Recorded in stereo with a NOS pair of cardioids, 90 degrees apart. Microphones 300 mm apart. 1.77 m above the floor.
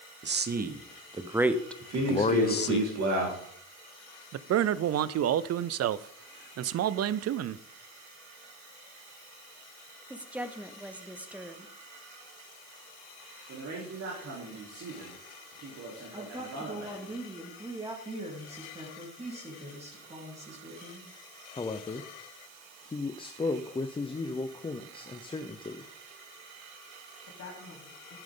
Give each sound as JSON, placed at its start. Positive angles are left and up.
{"t": 0.2, "sound": "a man speaking", "azimuth_deg": -35, "distance_m": 1.3}
{"t": 1.8, "sound": "a man speaking", "azimuth_deg": -60, "distance_m": 4.5}
{"t": 4.3, "sound": "a man speaking", "azimuth_deg": -55, "distance_m": 0.6}
{"t": 10.1, "sound": "a woman speaking", "azimuth_deg": -5, "distance_m": 1.3}
{"t": 13.5, "sound": "a man speaking", "azimuth_deg": -60, "distance_m": 3.5}
{"t": 16.1, "sound": "a woman speaking", "azimuth_deg": -15, "distance_m": 2.0}
{"t": 18.1, "sound": "a woman speaking", "azimuth_deg": -20, "distance_m": 4.0}
{"t": 21.6, "sound": "a man speaking", "azimuth_deg": 15, "distance_m": 0.7}
{"t": 27.3, "sound": "a woman speaking", "azimuth_deg": 60, "distance_m": 3.5}